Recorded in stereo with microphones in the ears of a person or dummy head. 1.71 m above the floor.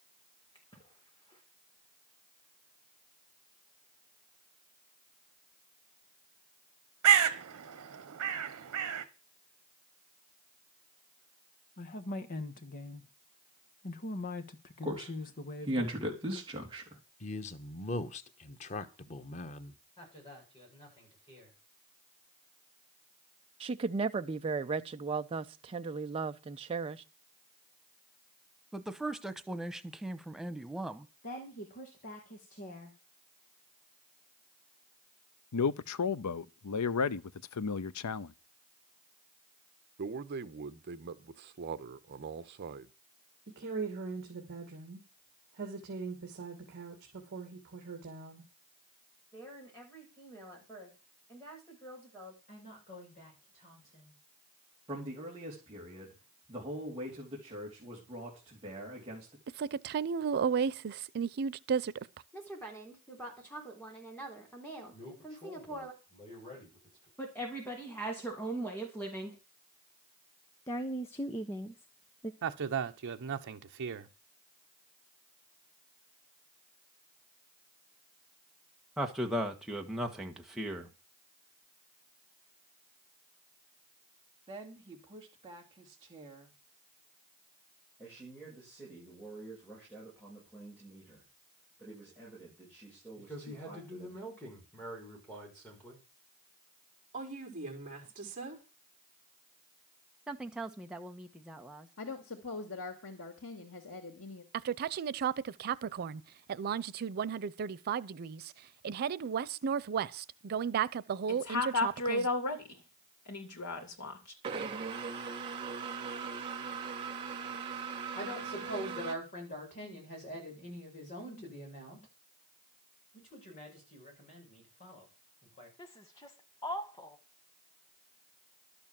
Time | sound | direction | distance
0.6 | a splash | 20° left (ahead or behind) | 4 m
7.0 | a bird | 75° right (ahead or behind) | 1.4 m
11.8 | a woman speaking | 45° left (ahead or behind) | 1.4 m
14.8 | a man speaking | 15° right (ahead or behind) | 3.5 m
17.2 | a man speaking | 35° left (ahead or behind) | 1.1 m
20.0 | a man speaking | 20° left (ahead or behind) | 8.5 m
23.6 | a woman speaking | 30° right (ahead or behind) | 0.8 m
28.7 | a woman speaking | centre (ahead or behind) | 0.9 m
31.2 | a woman speaking | 40° left (ahead or behind) | 2.5 m
35.5 | a man speaking | 85° left | 0.7 m
40.0 | a man speaking | 50° right (ahead or behind) | 1.0 m
43.5 | a woman speaking | 50° right (ahead or behind) | 2.5 m
49.3 | a woman speaking | 10° left (ahead or behind) | 8.5 m
52.5 | a woman speaking | 35° left (ahead or behind) | 7 m
54.9 | a man speaking | 20° right (ahead or behind) | 3 m
59.5 | a woman speaking | 55° right (ahead or behind) | 0.7 m
62.3 | a woman speaking | 10° left (ahead or behind) | 4 m
64.9 | a man speaking | 20° left (ahead or behind) | 9 m
67.2 | a woman speaking | 5° left (ahead or behind) | 3 m
70.7 | a woman speaking | 15° left (ahead or behind) | 1.0 m
72.4 | a man speaking | 60° right (ahead or behind) | 1.2 m
79.0 | a man speaking | 5° right (ahead or behind) | 1.4 m
84.5 | a woman speaking | 15° right (ahead or behind) | 3.5 m
88.0 | a man speaking | 5° left (ahead or behind) | 7.5 m
93.2 | a man speaking | 5° left (ahead or behind) | 6 m
97.1 | a woman speaking | 35° right (ahead or behind) | 4.5 m
100.3 | a woman speaking | 5° right (ahead or behind) | 1.1 m
102.0 | a woman speaking | 70° left (ahead or behind) | 2 m
104.5 | a woman speaking | 50° right (ahead or behind) | 0.7 m
111.3 | a woman speaking | 65° left (ahead or behind) | 3 m
114.4 | a blender | 25° right (ahead or behind) | 1.3 m
118.2 | a woman speaking | 35° left (ahead or behind) | 8.5 m
123.1 | a man speaking | 35° left (ahead or behind) | 6.5 m
125.8 | a woman speaking | 15° left (ahead or behind) | 1.6 m